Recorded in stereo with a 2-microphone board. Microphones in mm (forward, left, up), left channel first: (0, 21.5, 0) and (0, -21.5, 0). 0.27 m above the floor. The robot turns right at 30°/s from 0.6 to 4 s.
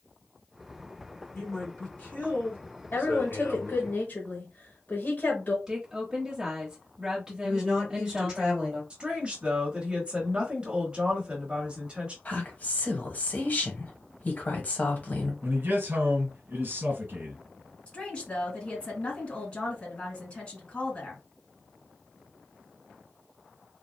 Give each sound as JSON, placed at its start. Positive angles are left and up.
{"t": 1.4, "sound": "a man speaking", "azimuth_deg": 5, "distance_m": 2.5}
{"t": 2.9, "sound": "a woman speaking", "azimuth_deg": 80, "distance_m": 1.2}
{"t": 5.7, "sound": "a woman speaking", "side_deg": -20, "distance_m": 1.1}
{"t": 7.4, "sound": "a woman speaking", "side_deg": -15, "distance_m": 1.7}
{"t": 8.9, "sound": "a woman speaking", "side_deg": -25, "distance_m": 1.3}
{"t": 12.2, "sound": "a woman speaking", "side_deg": 35, "distance_m": 1.3}
{"t": 15.4, "sound": "a man speaking", "side_deg": -50, "distance_m": 1.6}
{"t": 17.9, "sound": "a woman speaking", "side_deg": 30, "distance_m": 2.0}